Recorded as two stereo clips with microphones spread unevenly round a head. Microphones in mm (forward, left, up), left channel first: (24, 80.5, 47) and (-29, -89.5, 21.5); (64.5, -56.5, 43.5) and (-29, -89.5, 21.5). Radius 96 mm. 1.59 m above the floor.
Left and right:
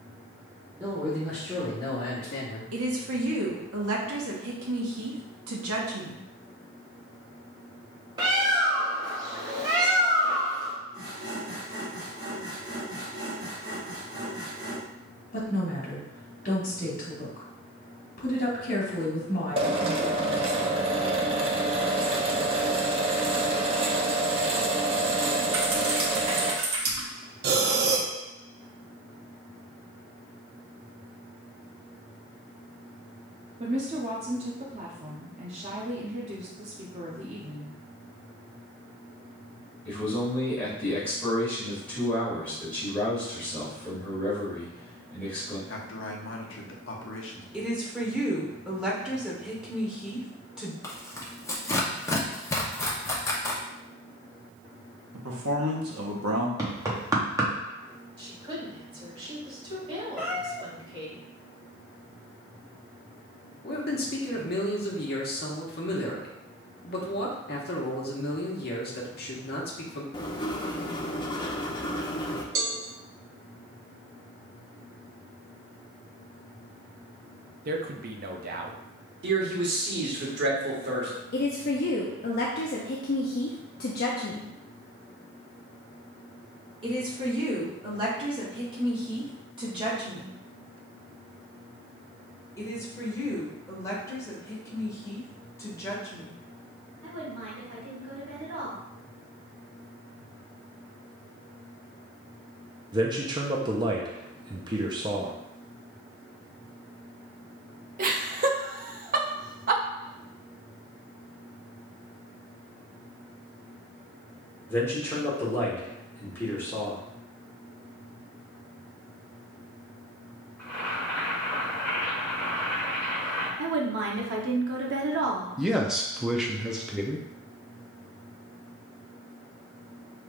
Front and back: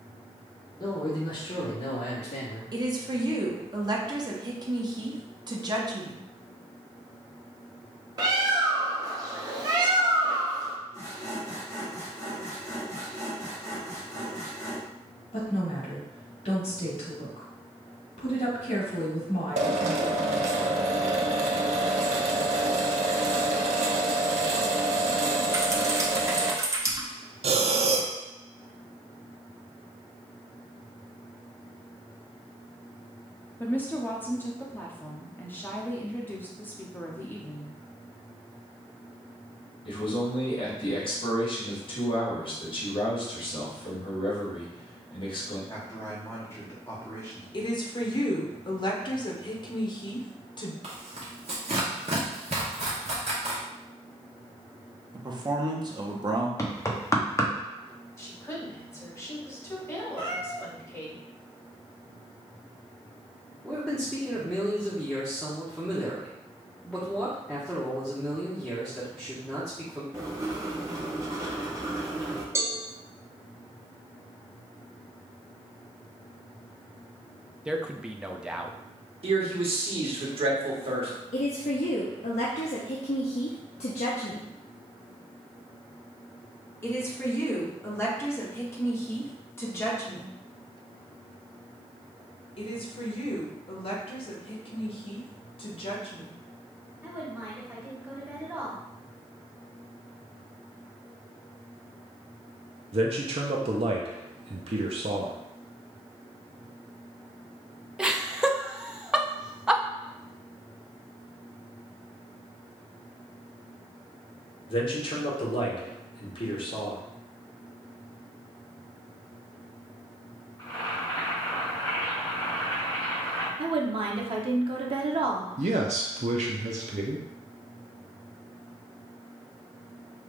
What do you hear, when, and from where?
0.8 s a man speaking: 25° right, 2.0 m; by 2.7 s 55° left, 1.2 m
2.7 s a woman speaking: 110° right, 1.1 m
8.2 s a bird: 165° right, 0.7 m
10.9 s sawing: 35° right, 2.5 m
15.3 s a woman speaking: 30° left, 1.8 m
19.6 s a drill: 170° right, 0.6 m
25.5 s typing on a keyboard: 95° right, 1.0 m
27.4 s breathing: 145° right, 0.6 m
33.6 s a woman speaking: 50° right, 0.7 m
39.9 s a man speaking: 10° right, 2.5 m
45.7 s a man speaking: 90° left, 0.9 m
47.5 s a woman speaking: 20° right, 1.3 m
50.8 s tearing paper: 145° left, 0.8 m
55.1 s a man speaking: 110° right, 1.0 m
56.6 s knocking: 30° right, 1.0 m
58.2 s a woman speaking: 45° right, 2.5 m
60.2 s a cat meowing: 155° left, 1.2 m
63.6 s a man speaking: 105° left, 1.0 m
70.1 s writing: 140° left, 0.6 m
72.5 s a cowbell: 95° right, 1.3 m
77.7 s a man speaking: 70° right, 0.5 m
79.2 s a man speaking: 135° right, 1.5 m
81.3 s a woman speaking: 35° left, 0.5 m
86.8 s a woman speaking: 40° right, 1.8 m
92.6 s a woman speaking: 5° right, 1.7 m
97.0 s a woman speaking: 90° right, 1.6 m
102.9 s a man speaking: 175° right, 0.6 m
108.0 s laughter: 65° right, 0.7 m
114.7 s a man speaking: 5° right, 1.5 m
120.6 s boiling: straight ahead, 1.8 m
123.6 s a woman speaking: 130° right, 0.9 m
125.6 s a man speaking: 160° left, 0.5 m